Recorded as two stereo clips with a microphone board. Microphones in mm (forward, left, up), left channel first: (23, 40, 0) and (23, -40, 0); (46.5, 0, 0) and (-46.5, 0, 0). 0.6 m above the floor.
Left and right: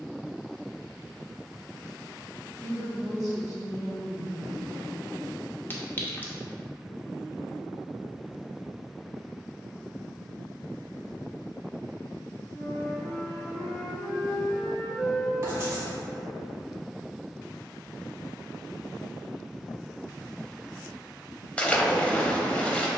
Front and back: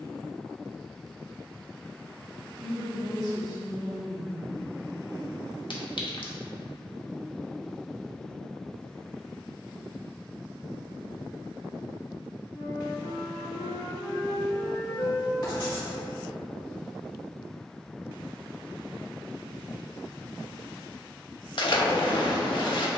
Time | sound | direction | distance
2.6 | a woman speaking | 95° left | 1.4 m
5.7 | a clink | 25° left | 0.7 m
12.5 | a flute | 30° left | 1.1 m
15.4 | writing | 35° right | 1.8 m
21.6 | a splash | 20° left | 0.6 m